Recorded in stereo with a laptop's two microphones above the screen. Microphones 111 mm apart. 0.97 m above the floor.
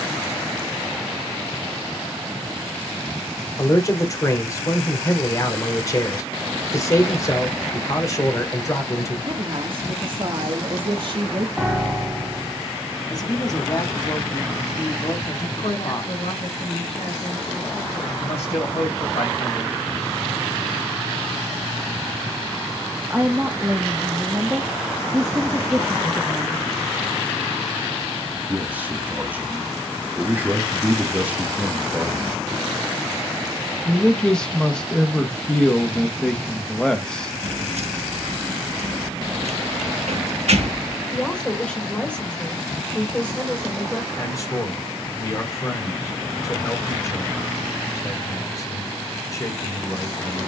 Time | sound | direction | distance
3.6 | a man speaking | 30° left (ahead or behind) | 3 m
9.3 | a woman speaking | 50° right (ahead or behind) | 1.5 m
11.6 | a piano | 10° right (ahead or behind) | 1.9 m
13.1 | a woman speaking | 35° left (ahead or behind) | 1.9 m
15.4 | a woman speaking | 60° left (ahead or behind) | 5.5 m
18.2 | a man speaking | 65° left (ahead or behind) | 5.5 m
23.1 | a woman speaking | 10° right (ahead or behind) | 1.2 m
28.5 | a man speaking | 15° right (ahead or behind) | 1.5 m
33.9 | a man speaking | 10° left (ahead or behind) | 0.9 m
37.4 | keys jangling | 70° right (ahead or behind) | 1.1 m
41.1 | a woman speaking | 10° left (ahead or behind) | 4.5 m
44.2 | a man speaking | 30° left (ahead or behind) | 4 m